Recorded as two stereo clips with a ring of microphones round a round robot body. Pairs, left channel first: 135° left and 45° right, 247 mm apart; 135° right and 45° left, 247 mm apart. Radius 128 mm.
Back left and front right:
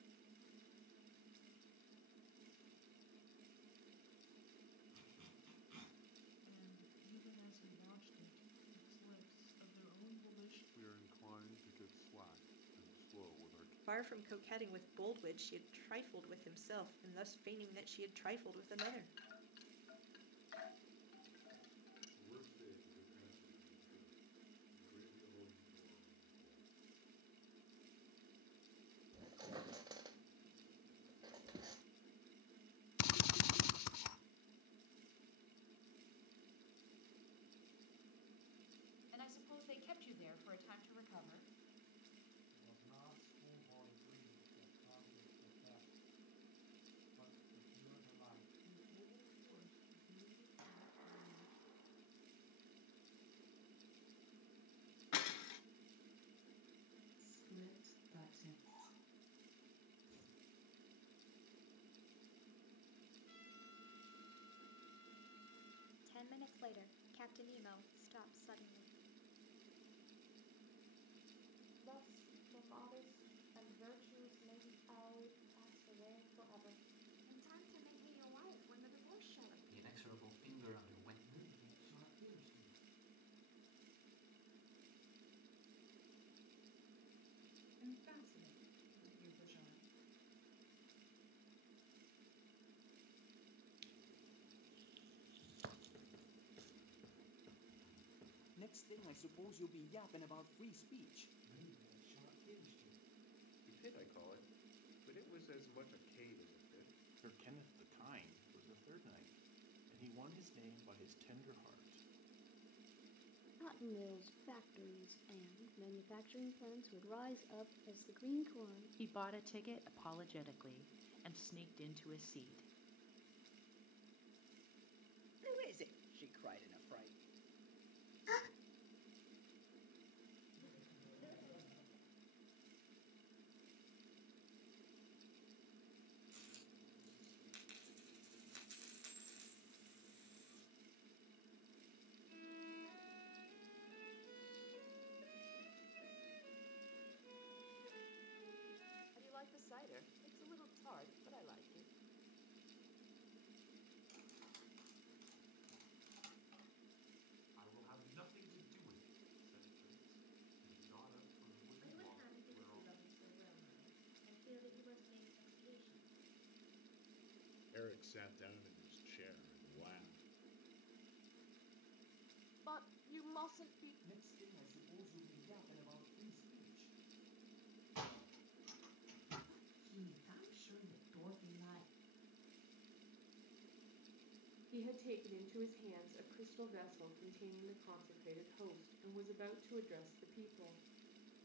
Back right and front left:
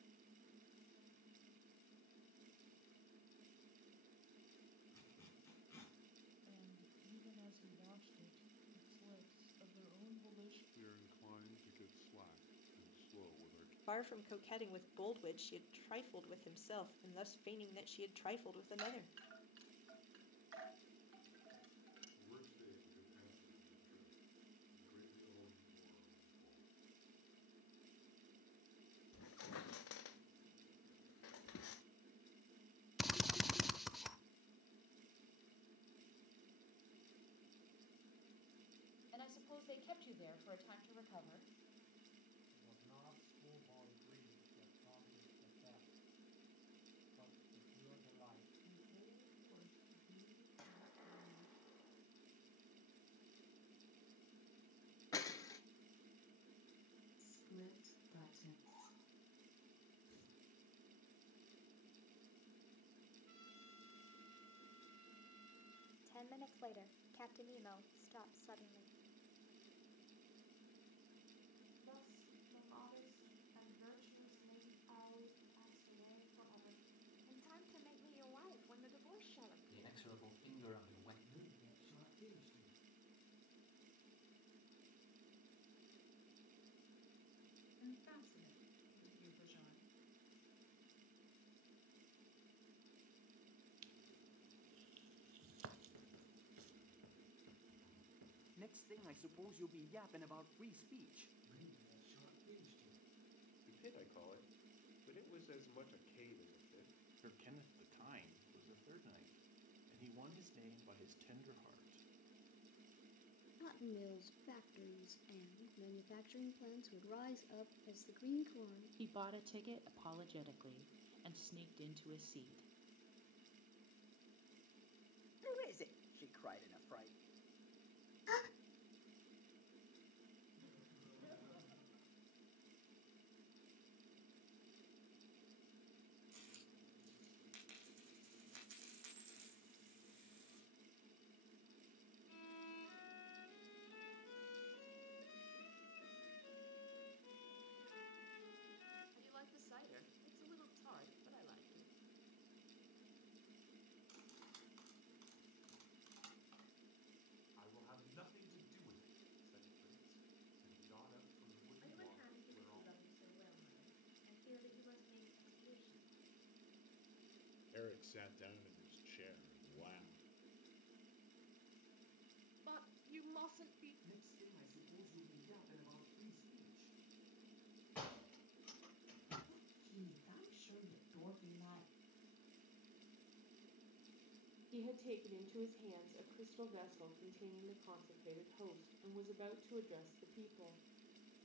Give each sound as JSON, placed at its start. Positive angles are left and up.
{"t": 4.9, "sound": "a zipper", "azimuth_deg": -55, "distance_m": 5.5}
{"t": 6.5, "sound": "a woman speaking", "azimuth_deg": 115, "distance_m": 2.5}
{"t": 10.8, "sound": "a man speaking", "azimuth_deg": -155, "distance_m": 0.7}
{"t": 13.9, "sound": "a woman speaking", "azimuth_deg": -75, "distance_m": 1.0}
{"t": 18.8, "sound": "a chime", "azimuth_deg": 85, "distance_m": 4.0}
{"t": 22.2, "sound": "a man speaking", "azimuth_deg": -95, "distance_m": 7.0}
{"t": 29.1, "sound": "a squeak", "azimuth_deg": -115, "distance_m": 0.6}
{"t": 33.0, "sound": "a drill", "azimuth_deg": 135, "distance_m": 0.7}
{"t": 39.1, "sound": "a woman speaking", "azimuth_deg": 155, "distance_m": 2.5}
{"t": 42.5, "sound": "a man speaking", "azimuth_deg": -40, "distance_m": 8.0}
{"t": 48.6, "sound": "a woman speaking", "azimuth_deg": -50, "distance_m": 9.0}
{"t": 50.6, "sound": "a gunshot", "azimuth_deg": -45, "distance_m": 6.0}
{"t": 55.1, "sound": "breaking glass", "azimuth_deg": 150, "distance_m": 0.7}
{"t": 57.2, "sound": "a woman speaking", "azimuth_deg": -95, "distance_m": 6.0}
{"t": 58.6, "sound": "a squeak", "azimuth_deg": -55, "distance_m": 9.5}
{"t": 60.1, "sound": "tearing paper", "azimuth_deg": -55, "distance_m": 10.0}
{"t": 63.3, "sound": "a trumpet", "azimuth_deg": 5, "distance_m": 7.0}
{"t": 66.1, "sound": "a woman speaking", "azimuth_deg": 150, "distance_m": 1.0}
{"t": 71.8, "sound": "a woman speaking", "azimuth_deg": 35, "distance_m": 1.8}
{"t": 77.3, "sound": "a woman speaking", "azimuth_deg": -50, "distance_m": 1.6}
{"t": 79.7, "sound": "a man speaking", "azimuth_deg": -65, "distance_m": 3.5}
{"t": 81.2, "sound": "a man speaking", "azimuth_deg": -50, "distance_m": 4.5}
{"t": 87.8, "sound": "a woman speaking", "azimuth_deg": -95, "distance_m": 4.0}
{"t": 93.8, "sound": "crushing", "azimuth_deg": 10, "distance_m": 0.8}
{"t": 95.7, "sound": "writing", "azimuth_deg": 35, "distance_m": 5.5}
{"t": 98.6, "sound": "a man speaking", "azimuth_deg": 125, "distance_m": 0.9}
{"t": 101.5, "sound": "a man speaking", "azimuth_deg": 15, "distance_m": 3.5}
{"t": 103.7, "sound": "a man speaking", "azimuth_deg": 175, "distance_m": 1.7}
{"t": 107.2, "sound": "a man speaking", "azimuth_deg": 0, "distance_m": 1.3}
{"t": 113.6, "sound": "a woman speaking", "azimuth_deg": -145, "distance_m": 0.9}
{"t": 119.0, "sound": "a woman speaking", "azimuth_deg": 60, "distance_m": 0.7}
{"t": 125.4, "sound": "a man speaking", "azimuth_deg": -65, "distance_m": 0.9}
{"t": 128.3, "sound": "a gasp", "azimuth_deg": -175, "distance_m": 0.8}
{"t": 130.6, "sound": "laughter", "azimuth_deg": 75, "distance_m": 4.0}
{"t": 136.3, "sound": "a dropped coin", "azimuth_deg": 5, "distance_m": 6.0}
{"t": 142.3, "sound": "a violin", "azimuth_deg": -100, "distance_m": 4.0}
{"t": 149.2, "sound": "a woman speaking", "azimuth_deg": 55, "distance_m": 1.2}
{"t": 154.1, "sound": "cutlery clinking", "azimuth_deg": 10, "distance_m": 3.0}
{"t": 157.6, "sound": "a man speaking", "azimuth_deg": -55, "distance_m": 5.0}
{"t": 161.8, "sound": "a woman speaking", "azimuth_deg": -85, "distance_m": 6.0}
{"t": 167.7, "sound": "a man speaking", "azimuth_deg": 175, "distance_m": 1.3}
{"t": 172.7, "sound": "a woman speaking", "azimuth_deg": 70, "distance_m": 1.1}
{"t": 174.0, "sound": "a man speaking", "azimuth_deg": 20, "distance_m": 4.5}
{"t": 177.9, "sound": "a door slam", "azimuth_deg": -50, "distance_m": 9.0}
{"t": 179.5, "sound": "a woman speaking", "azimuth_deg": -70, "distance_m": 6.5}
{"t": 184.7, "sound": "a woman speaking", "azimuth_deg": -10, "distance_m": 1.5}